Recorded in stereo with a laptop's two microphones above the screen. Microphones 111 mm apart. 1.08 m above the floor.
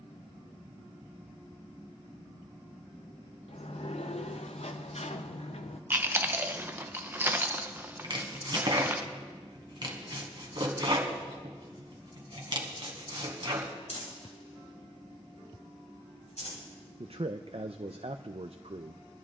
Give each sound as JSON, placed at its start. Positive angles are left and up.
{"t": 3.5, "sound": "a sliding door", "side_deg": 70, "distance_m": 0.7}
{"t": 5.9, "sound": "chewing", "side_deg": -20, "distance_m": 0.5}
{"t": 8.0, "sound": "chopping", "side_deg": -45, "distance_m": 1.4}
{"t": 13.9, "sound": "crumpling", "side_deg": 80, "distance_m": 3.0}
{"t": 17.0, "sound": "a man speaking", "side_deg": -60, "distance_m": 0.5}